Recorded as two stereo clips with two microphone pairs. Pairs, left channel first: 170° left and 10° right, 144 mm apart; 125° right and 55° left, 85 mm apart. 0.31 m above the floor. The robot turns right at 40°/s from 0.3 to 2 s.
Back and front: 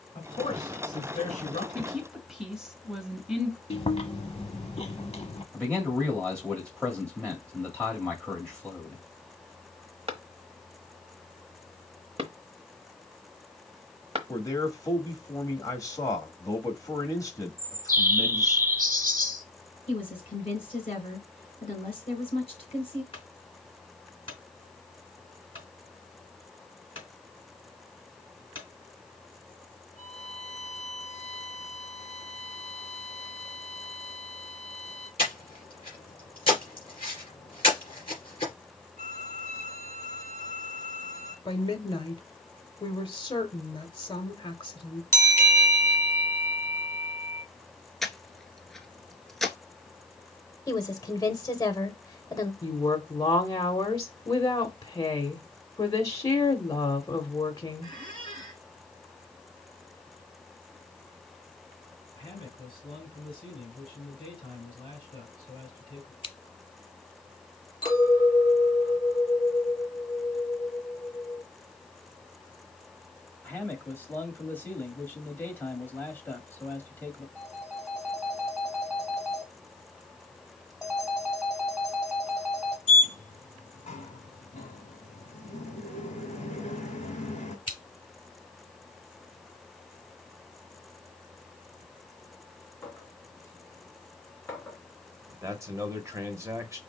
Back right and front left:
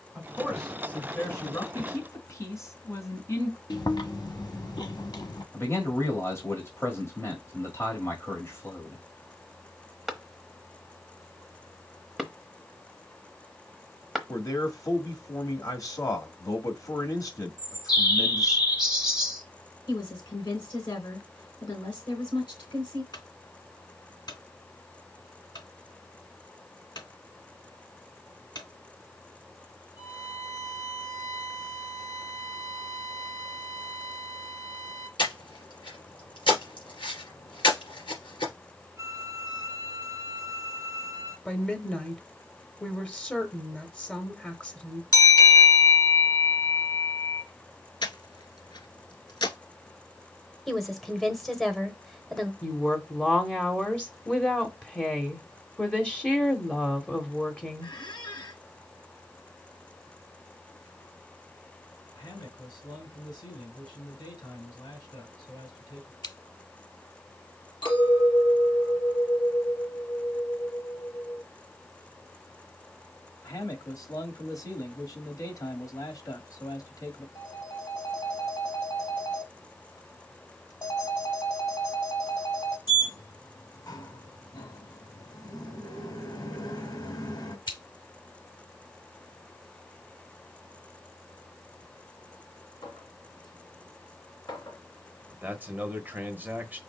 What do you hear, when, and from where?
0.1 s a man speaking: 140° left, 2 m; by 1.6 s 165° right, 2 m
1.8 s a woman speaking: 105° right, 1.8 m; by 3.6 s 95° right, 1.8 m
3.7 s chewing: 145° right, 0.8 m
5.5 s a man speaking: 115° right, 1.5 m
10.1 s a clap: 35° right, 0.9 m
14.3 s a man speaking: 130° right, 1.4 m
17.6 s a bird: 25° right, 1.4 m
19.9 s a woman speaking: 145° right, 3 m
23.1 s a clunk: 145° right, 3.5 m
30.0 s a violin: 150° right, 2.5 m
35.2 s breathing: 140° right, 2.5 m
39.0 s a violin: straight ahead, 1.5 m
41.5 s a woman speaking: 175° left, 0.9 m
45.1 s a bell: 150° right, 1.9 m
48.0 s breathing: 100° right, 0.7 m
50.7 s a woman speaking: 155° left, 1.0 m
52.6 s a woman speaking: 175° right, 0.9 m
57.8 s a squeak: 135° right, 2.5 m
62.1 s a man speaking: 140° right, 3.5 m
66.2 s scissors: 140° right, 0.6 m
67.8 s a clink: 130° right, 3 m
73.4 s a man speaking: 120° right, 1.4 m
77.3 s a phone ringing: 100° right, 1.3 m
82.9 s a sliding door: 155° right, 2.5 m
87.7 s scissors: 140° right, 3.5 m
92.8 s a clink: 120° right, 1.7 m
95.3 s a man speaking: 20° left, 1.0 m